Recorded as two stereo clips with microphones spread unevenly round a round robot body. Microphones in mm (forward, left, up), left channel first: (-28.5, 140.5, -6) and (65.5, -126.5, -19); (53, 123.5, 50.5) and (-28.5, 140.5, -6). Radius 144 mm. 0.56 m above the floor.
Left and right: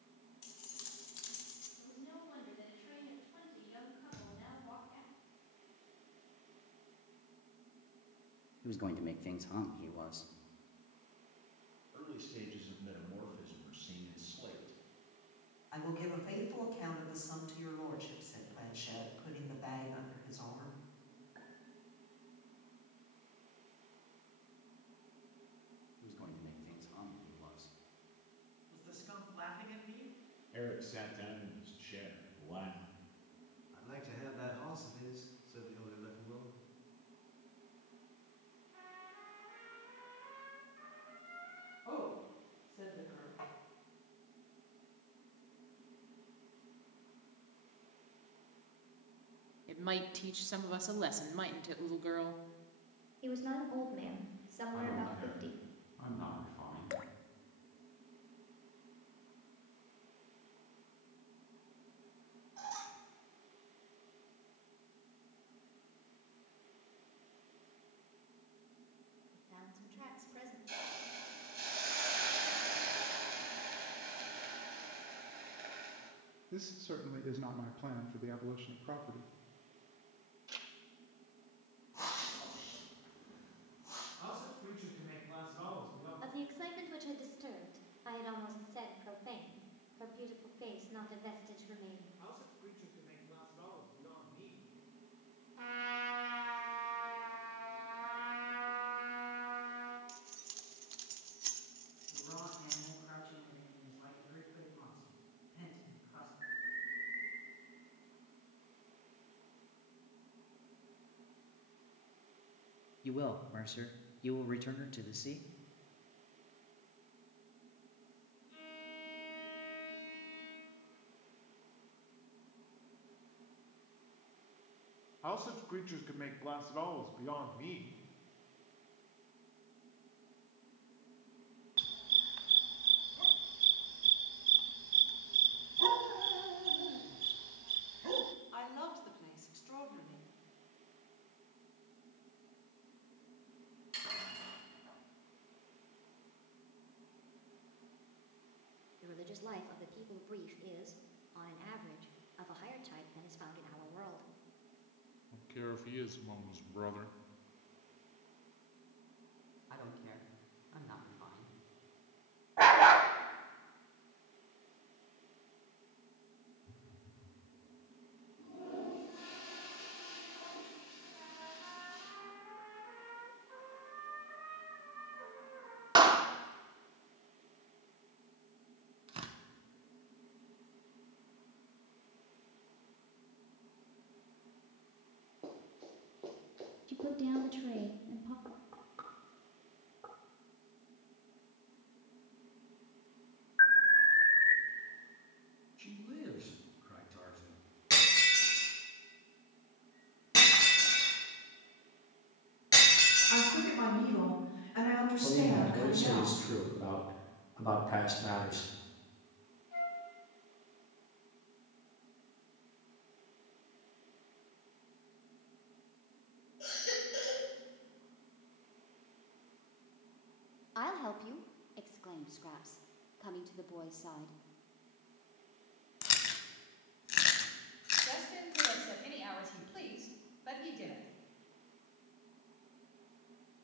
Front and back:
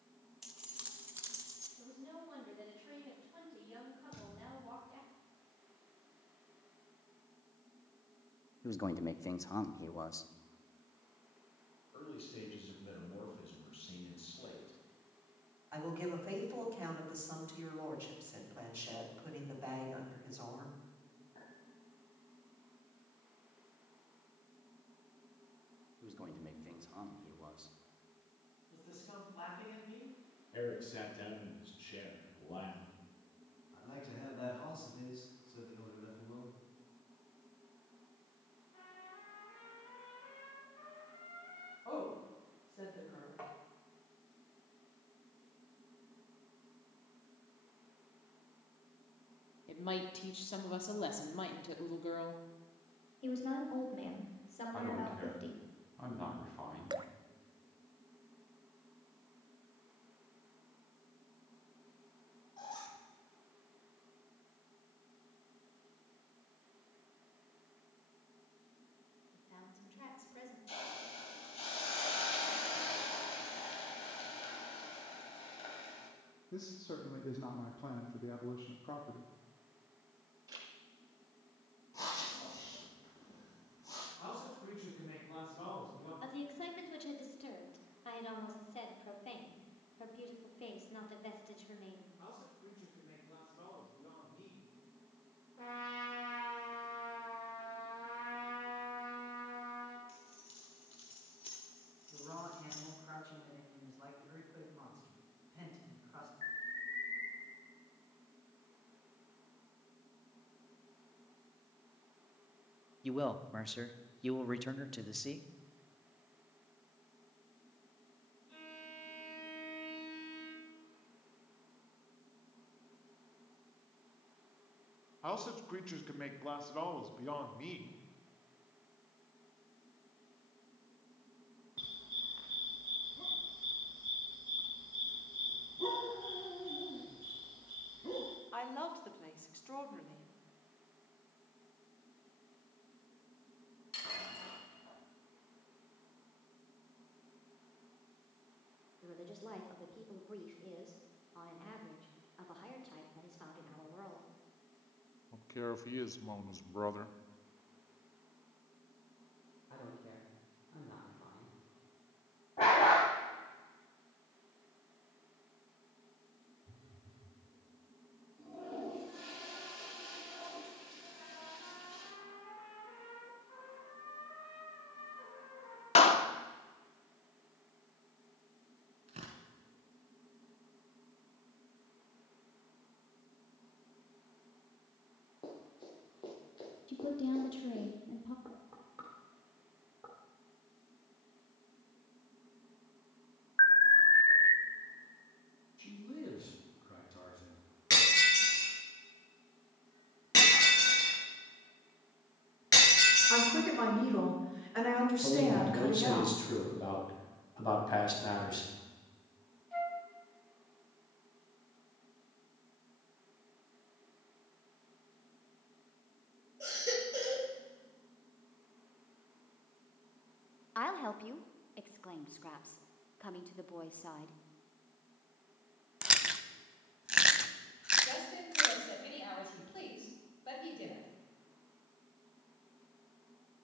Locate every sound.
0.4 s keys jangling: 90° left, 1.9 m; by 1.7 s 140° left, 1.6 m
1.8 s a woman speaking: 100° left, 5 m
4.1 s a thud: 5° right, 4.5 m
8.6 s a man speaking: 75° left, 0.7 m
11.9 s a man speaking: 10° right, 2.5 m
15.7 s a woman speaking: 115° left, 4 m
21.4 s a clink: 20° right, 4.5 m
26.0 s a man speaking: 125° left, 1.5 m
28.7 s a man speaking: 20° right, 4 m
30.5 s a man speaking: 20° left, 5.5 m
33.7 s a man speaking: 20° left, 5 m
38.7 s a trumpet: 5° right, 5 m
41.9 s a woman speaking: 40° left, 4.5 m
43.4 s tapping: 90° left, 7 m
49.7 s a woman speaking: 55° right, 0.8 m
53.2 s a woman speaking: 10° right, 1.7 m
54.7 s a man speaking: 80° left, 4.5 m
56.9 s dripping: 115° left, 0.7 m
62.6 s a squeak: 30° right, 1.8 m
69.3 s a woman speaking: 5° right, 2.5 m
70.7 s a hiss: 15° right, 2.5 m
76.5 s a man speaking: 95° right, 0.8 m
80.5 s a zipper: 150° right, 0.9 m
81.9 s breathing: 30° left, 3.5 m
84.2 s a man speaking: 20° right, 5 m
86.2 s a woman speaking: straight ahead, 1.9 m
92.2 s a man speaking: 25° left, 7 m
95.6 s a trumpet: 95° right, 2.0 m
100.1 s keys jangling: 75° right, 0.8 m
102.1 s a man speaking: 110° left, 5.5 m
106.4 s an alarm: 40° left, 6 m
113.0 s a man speaking: 145° left, 0.7 m
118.5 s a violin: 65° left, 4.5 m
125.2 s a man speaking: 170° right, 1.0 m
131.8 s a dog barking: 70° right, 0.9 m
138.5 s a woman speaking: 80° left, 1.7 m
143.9 s dishes clattering: straight ahead, 5.5 m
149.0 s a woman speaking: 120° right, 1.2 m
155.3 s a man speaking: 70° left, 0.8 m
159.7 s a man speaking: 75° right, 2.0 m
162.6 s a dog barking: 65° right, 1.4 m
166.7 s a phone buzzing: 160° left, 0.9 m
168.4 s a toilet flushing: 80° left, 4 m
171.1 s a trumpet: 5° left, 5 m
175.9 s a clap: 5° right, 0.8 m
179.1 s tearing paper: 140° right, 0.7 m
185.4 s running footsteps: straight ahead, 4.5 m; by 187.9 s 15° left, 4.5 m
186.9 s a woman speaking: 45° right, 1.0 m
188.4 s knocking: 145° right, 1.5 m
193.6 s an alarm: 50° left, 1.1 m
195.8 s a man speaking: 20° left, 5.5 m
197.9 s breaking glass: 30° left, 6 m
203.3 s a woman speaking: 80° left, 7 m
205.2 s a man speaking: 30° left, 4 m
209.7 s a flute: 85° left, 4 m
216.6 s a baby crying: 110° left, 6 m
220.8 s a woman speaking: 165° left, 0.7 m
226.0 s chewing: 80° left, 0.9 m
228.1 s a woman speaking: 20° left, 4 m